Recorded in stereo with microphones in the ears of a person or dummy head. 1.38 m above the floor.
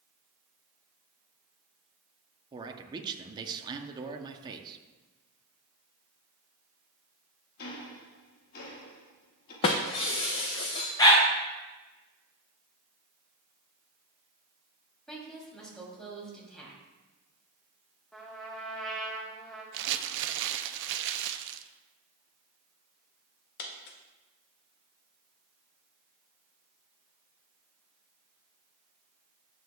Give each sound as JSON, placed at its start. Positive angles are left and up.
{"t": 2.5, "sound": "a man speaking", "side_deg": -20, "distance_m": 0.9}
{"t": 7.6, "sound": "ticking", "side_deg": 50, "distance_m": 1.9}
{"t": 9.6, "sound": "breaking glass", "side_deg": 20, "distance_m": 0.5}
{"t": 11.0, "sound": "a dog barking", "side_deg": 15, "distance_m": 1.1}
{"t": 15.1, "sound": "a woman speaking", "side_deg": 5, "distance_m": 3.5}
{"t": 18.1, "sound": "a trumpet", "side_deg": 5, "distance_m": 1.2}
{"t": 19.7, "sound": "crumpling", "side_deg": -65, "distance_m": 0.7}
{"t": 23.6, "sound": "a dropped coin", "side_deg": 50, "distance_m": 1.1}